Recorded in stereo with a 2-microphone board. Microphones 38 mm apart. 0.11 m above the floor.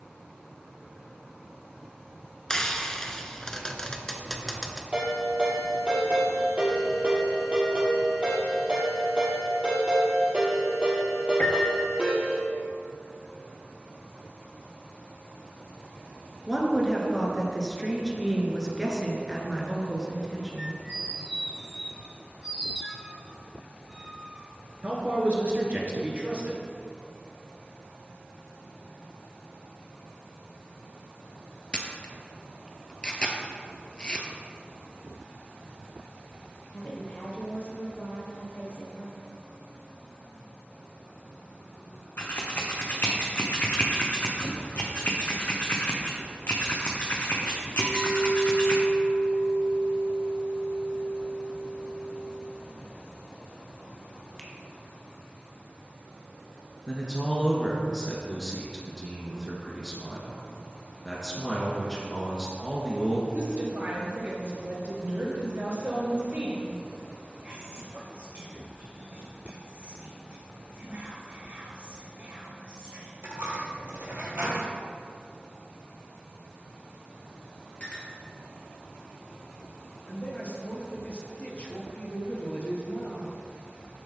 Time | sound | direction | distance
2.5 | frying | 15° left (ahead or behind) | 0.6 m
4.9 | a ringtone | 30° right (ahead or behind) | 2.5 m
11.4 | a piano | 45° left (ahead or behind) | 0.7 m
16.5 | a woman speaking | 10° right (ahead or behind) | 1.3 m
20.6 | a squeak | 15° right (ahead or behind) | 0.5 m
24.8 | a man speaking | 40° right (ahead or behind) | 1.4 m
31.7 | a camera shutter | 25° left (ahead or behind) | 0.8 m
36.7 | a woman speaking | 40° left (ahead or behind) | 2.0 m
42.2 | scissors | 55° left (ahead or behind) | 1.2 m
47.8 | a clink | 10° right (ahead or behind) | 1.0 m
54.4 | a finger snap | 20° left (ahead or behind) | 0.9 m
56.9 | a man speaking | 20° left (ahead or behind) | 1.2 m
63.3 | a woman speaking | 45° right (ahead or behind) | 2 m
67.4 | whispering | 40° right (ahead or behind) | 1.4 m
73.2 | a dropped coin | 65° right (ahead or behind) | 1.4 m
77.8 | a clink | 30° left (ahead or behind) | 1.0 m
80.1 | a man speaking | 40° left (ahead or behind) | 1.9 m